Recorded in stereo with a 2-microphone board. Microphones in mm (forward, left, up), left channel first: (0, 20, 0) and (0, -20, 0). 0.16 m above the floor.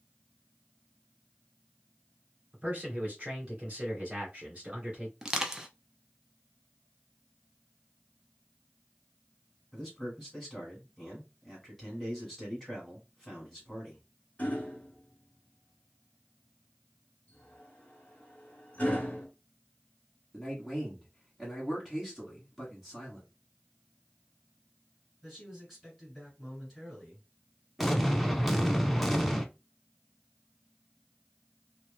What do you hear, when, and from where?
2.5 s a man speaking: 30° right (ahead or behind), 1.9 m
5.2 s crushing: 15° right (ahead or behind), 0.6 m
9.7 s a man speaking: 10° left (ahead or behind), 1.8 m
14.4 s hammering: 30° left (ahead or behind), 1.5 m
20.3 s a man speaking: 5° right (ahead or behind), 1.3 m
25.2 s a man speaking: 5° right (ahead or behind), 2 m
27.8 s an explosion: 5° left (ahead or behind), 0.5 m